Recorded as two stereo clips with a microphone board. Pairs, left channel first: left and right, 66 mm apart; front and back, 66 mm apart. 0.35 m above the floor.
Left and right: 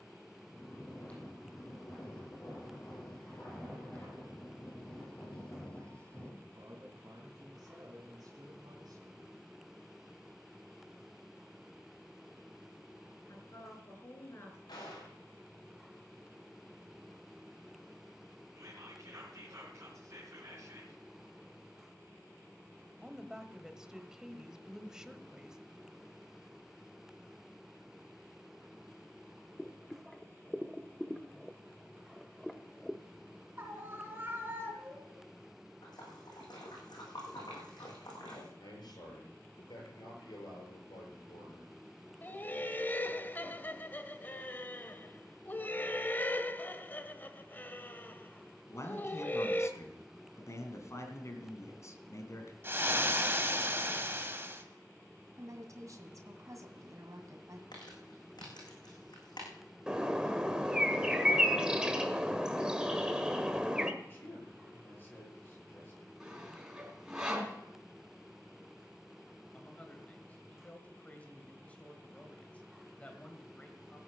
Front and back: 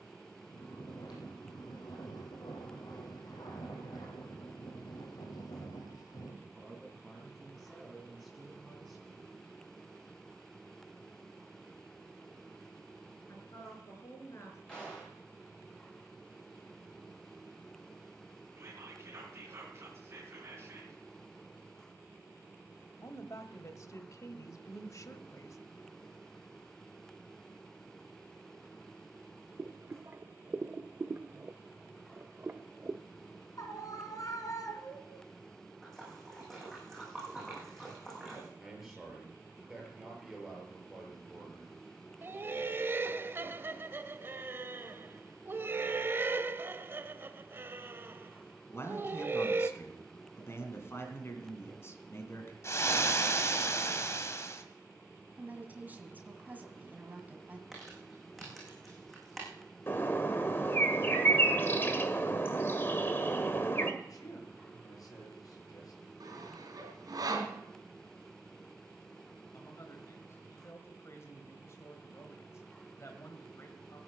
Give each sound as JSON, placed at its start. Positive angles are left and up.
{"t": 0.5, "sound": "snoring", "azimuth_deg": 15, "distance_m": 5.5}
{"t": 6.4, "sound": "a man speaking", "azimuth_deg": -85, "distance_m": 3.0}
{"t": 13.3, "sound": "a woman speaking", "azimuth_deg": 45, "distance_m": 5.0}
{"t": 14.7, "sound": "a gunshot", "azimuth_deg": 80, "distance_m": 7.0}
{"t": 18.6, "sound": "whispering", "azimuth_deg": -135, "distance_m": 3.0}
{"t": 23.0, "sound": "a woman speaking", "azimuth_deg": -10, "distance_m": 1.5}
{"t": 29.6, "sound": "boiling", "azimuth_deg": 175, "distance_m": 0.7}
{"t": 33.6, "sound": "a scream", "azimuth_deg": -30, "distance_m": 4.0}
{"t": 35.8, "sound": "a splash", "azimuth_deg": 85, "distance_m": 7.5}
{"t": 38.6, "sound": "a man speaking", "azimuth_deg": 90, "distance_m": 7.0}
{"t": 42.2, "sound": "laughter", "azimuth_deg": 140, "distance_m": 1.4}
{"t": 48.7, "sound": "a man speaking", "azimuth_deg": 50, "distance_m": 2.5}
{"t": 52.6, "sound": "frying", "azimuth_deg": -40, "distance_m": 1.8}
{"t": 55.4, "sound": "a woman speaking", "azimuth_deg": -120, "distance_m": 2.0}
{"t": 57.7, "sound": "crumpling", "azimuth_deg": 85, "distance_m": 7.0}
{"t": 59.9, "sound": "a bird", "azimuth_deg": -20, "distance_m": 1.6}
{"t": 64.0, "sound": "a man speaking", "azimuth_deg": 30, "distance_m": 8.0}
{"t": 66.2, "sound": "sawing", "azimuth_deg": -170, "distance_m": 4.0}
{"t": 69.5, "sound": "a man speaking", "azimuth_deg": 25, "distance_m": 2.0}